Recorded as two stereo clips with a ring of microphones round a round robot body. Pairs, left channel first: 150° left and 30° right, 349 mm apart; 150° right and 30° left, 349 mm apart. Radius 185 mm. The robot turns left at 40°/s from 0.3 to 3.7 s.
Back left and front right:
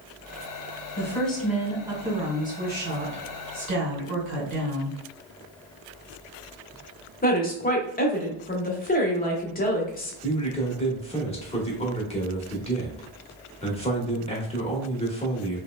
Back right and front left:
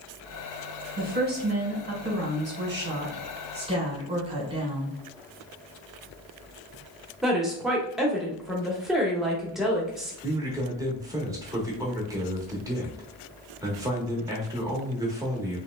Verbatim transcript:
The first men up the rungs were shot, stabbed, or cut down. That is quite evident from the fairy-like delicacy. We regard them first for the oracle of the dead, and find them after only the folly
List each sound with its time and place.
1.0 s a woman speaking: 75° left, 1.5 m; by 5.0 s 35° right, 1.5 m
7.2 s a woman speaking: 115° left, 0.9 m
10.2 s a man speaking: 100° left, 0.9 m